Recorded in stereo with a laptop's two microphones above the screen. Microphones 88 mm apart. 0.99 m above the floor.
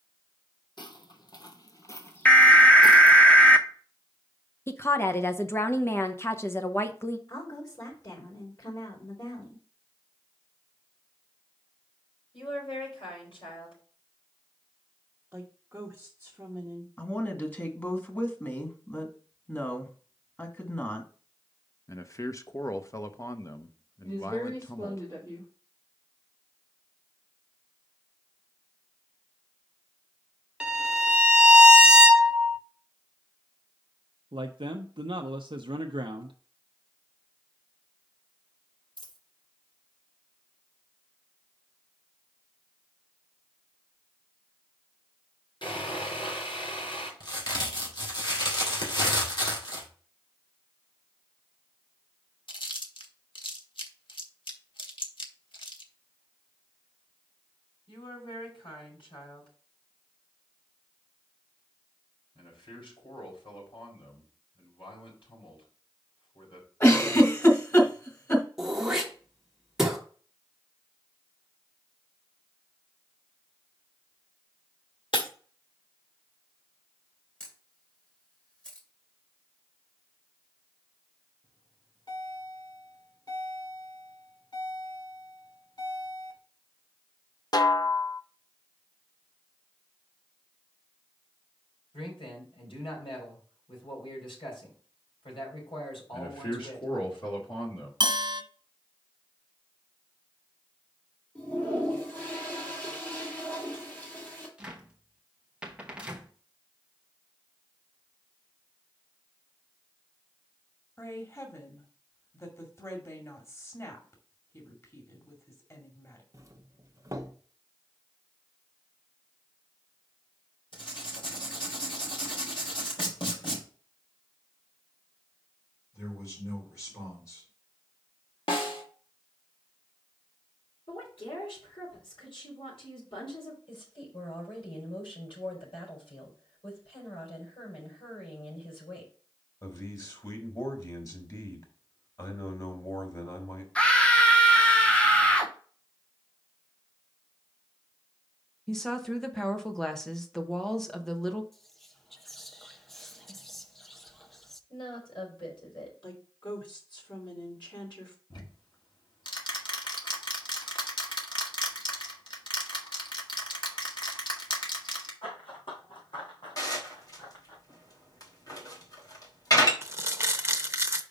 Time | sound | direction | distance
0.8 | footsteps | 60° left (ahead or behind) | 2 m
2.2 | an alarm | 15° left (ahead or behind) | 0.9 m
4.7 | a woman speaking | 30° left (ahead or behind) | 0.7 m
7.3 | a woman speaking | 50° left (ahead or behind) | 3 m
12.3 | a woman speaking | 80° left | 4.5 m
15.3 | a woman speaking | 15° right (ahead or behind) | 1.3 m
17.0 | a woman speaking | 25° left (ahead or behind) | 1.9 m
21.9 | a man speaking | 35° left (ahead or behind) | 0.8 m
24.0 | a woman speaking | 40° left (ahead or behind) | 2.5 m
30.6 | a violin | 10° right (ahead or behind) | 0.8 m
34.3 | a man speaking | 70° right (ahead or behind) | 0.6 m
39.0 | a dropped coin | 65° left (ahead or behind) | 2.5 m
45.6 | sawing | 65° left (ahead or behind) | 4 m
47.2 | a crack | 60° left (ahead or behind) | 2 m
52.5 | chewing | 70° left (ahead or behind) | 1.3 m
57.9 | a woman speaking | 80° left | 5 m
62.4 | a man speaking | 80° left | 4.5 m
66.8 | a giggle | 40° left (ahead or behind) | 2.5 m
68.6 | throat clearing | 5° right (ahead or behind) | 1.1 m
75.1 | breaking glass | 70° left (ahead or behind) | 1.5 m
77.4 | a camera shutter | 10° left (ahead or behind) | 2.0 m
81.4 | a bell | 55° left (ahead or behind) | 2 m
87.5 | a snare drum | 50° left (ahead or behind) | 0.6 m
91.9 | a man speaking | 90° left | 4 m
96.1 | a man speaking | 75° left (ahead or behind) | 2.5 m
98.0 | a bell | 65° right (ahead or behind) | 1.6 m
101.3 | a toilet flushing | 20° left (ahead or behind) | 2.5 m
104.6 | a cupboard door | 10° right (ahead or behind) | 0.8 m
111.0 | a woman speaking | 35° left (ahead or behind) | 1.9 m
116.3 | a doorbell | 35° right (ahead or behind) | 0.9 m
120.7 | writing | 80° left | 4 m
125.9 | a man speaking | 40° left (ahead or behind) | 3 m
128.5 | a snare drum | 80° left | 1.4 m
130.9 | a woman speaking | 80° left | 4 m
133.7 | a woman speaking | 80° left | 5 m
139.6 | a man speaking | 45° left (ahead or behind) | 3 m
143.8 | a scream | 15° left (ahead or behind) | 0.8 m
148.7 | a woman speaking | 5° left (ahead or behind) | 0.9 m
151.5 | whispering | 5° left (ahead or behind) | 0.6 m
154.7 | a woman speaking | 75° left (ahead or behind) | 4 m
156.0 | a woman speaking | 60° left (ahead or behind) | 3 m
158.3 | ticking | 60° left (ahead or behind) | 1.7 m
165.2 | running footsteps | 75° left (ahead or behind) | 3 m
166.6 | dishes clattering | 45° left (ahead or behind) | 1.2 m
169.8 | crumpling | 30° right (ahead or behind) | 0.7 m